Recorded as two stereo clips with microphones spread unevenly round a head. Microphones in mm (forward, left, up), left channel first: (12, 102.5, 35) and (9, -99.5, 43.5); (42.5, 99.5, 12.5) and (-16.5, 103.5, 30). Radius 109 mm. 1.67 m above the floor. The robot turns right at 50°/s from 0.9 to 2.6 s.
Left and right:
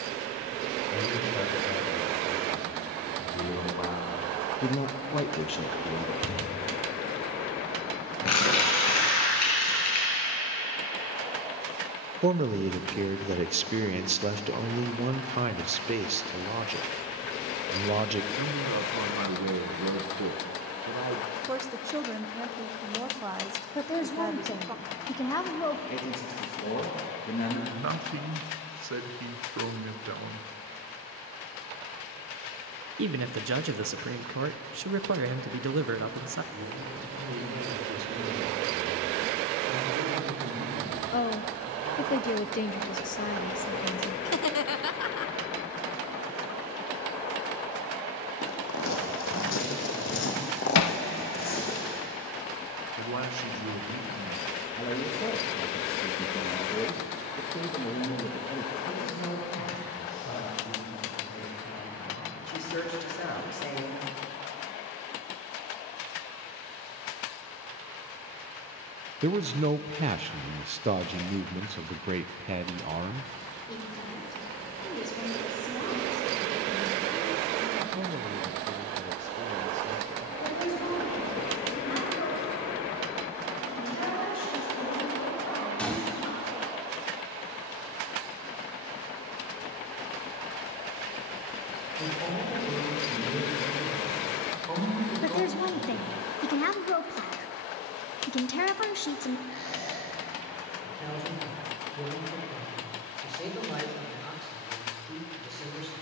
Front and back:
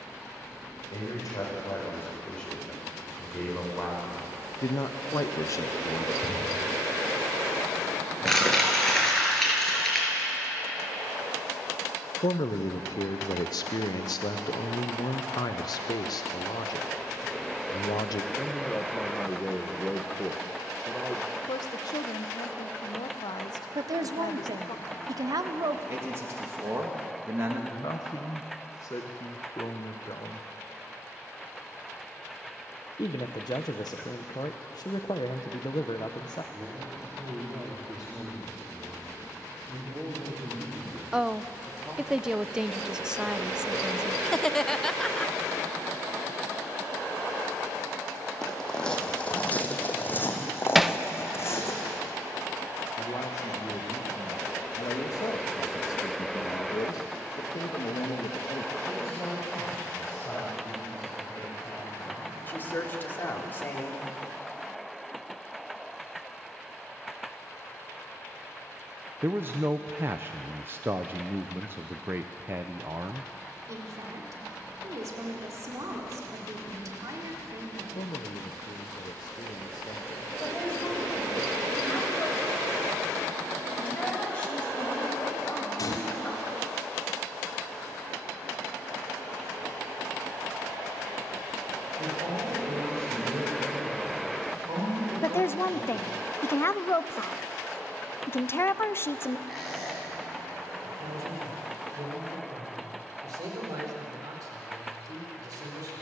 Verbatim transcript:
Every touchdown electrician gave a wow did not quite reshape the world. Formerly it appeared that experience left only one kind of space to logic, and logic ended upon my way right here. Of course, the children can't be comorphized. But there's one thing. You can have a rope. eighteen sixty-four, banana. Nothing, said he, throwing it down. Even if the judge of the Supreme Court should require him to be delivered up inside. Oh, if they deal with danger to society, said Daisy. Hello yourself, Patrick speaking from my voice. The page on the woman with the paper. Who's your cat? She searched us out, saying, there was no passion in the stodgy movements of the great paddy arm. In fact, he was one of the smallest of the entire team. Formerly it appeared that experience left. But there's one thing. You can have a rope. You can tear out our shoes and make a rope dog and jump. But there's one thing. You can have a rope ladder. You can tear up our sheets and... A thousand times, healing for problems, to save the life of an obstacle due to the solution.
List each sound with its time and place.
0.9 s a man speaking: 5° right, 8 m; by 4.4 s 80° left, 8 m
4.6 s a man speaking: 25° left, 1.0 m
6.2 s crumpling: 85° left, 8 m
12.2 s a man speaking: 30° right, 0.9 m
18.3 s a man speaking: 95° right, 1.3 m
21.4 s a woman speaking: 15° right, 1.2 m
23.8 s a woman speaking: 165° left, 1.1 m
25.9 s a man speaking: 140° left, 2 m
27.7 s a man speaking: 65° right, 1.4 m
33.0 s a man speaking: 70° right, 0.9 m
36.5 s a man speaking: 115° right, 4 m
41.1 s a woman speaking: 130° left, 0.6 m
44.2 s laughter: 85° left, 0.9 m
48.4 s footsteps: 90° left, 3 m; by 51.8 s 45° left, 5 m
50.8 s hammering: 95° left, 1.3 m
53.0 s a man speaking: 75° right, 1.7 m
54.8 s a man speaking: 25° left, 1.8 m
58.9 s a man speaking: 65° left, 7 m
62.5 s a woman speaking: 55° left, 4 m
69.2 s a man speaking: 145° right, 0.6 m
73.7 s a woman speaking: 160° left, 4 m
78.0 s a man speaking: 35° right, 0.9 m
80.4 s a woman speaking: 65° left, 9.5 m
85.8 s a gunshot: 5° left, 1.7 m
92.0 s a woman speaking: straight behind, 5 m
95.2 s a woman speaking: 45° left, 1.0 m
99.5 s a squeak: 90° left, 8 m
100.8 s a man speaking: straight behind, 5 m